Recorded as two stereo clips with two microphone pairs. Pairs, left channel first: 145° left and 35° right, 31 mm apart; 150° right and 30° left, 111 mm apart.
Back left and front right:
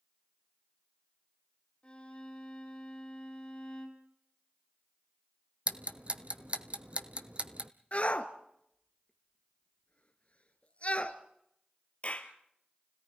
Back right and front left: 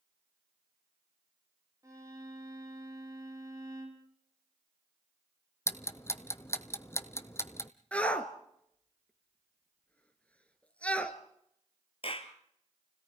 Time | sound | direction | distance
1.8 | a violin | 90° left | 4 m
5.7 | ticking | 85° right | 1.1 m
7.9 | a shout | 135° left | 1.6 m
12.0 | a clap | 170° right | 2 m